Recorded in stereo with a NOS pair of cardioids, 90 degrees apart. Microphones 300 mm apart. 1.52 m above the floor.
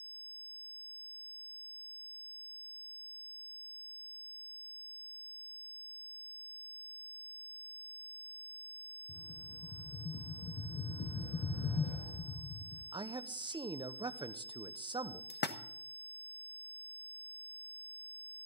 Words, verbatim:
I have seen a reference to it somewhere.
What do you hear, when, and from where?
9.1 s a rattle: 50° left, 8.5 m
12.9 s a man speaking: 15° right, 1.2 m
15.3 s a splash: 40° left, 1.3 m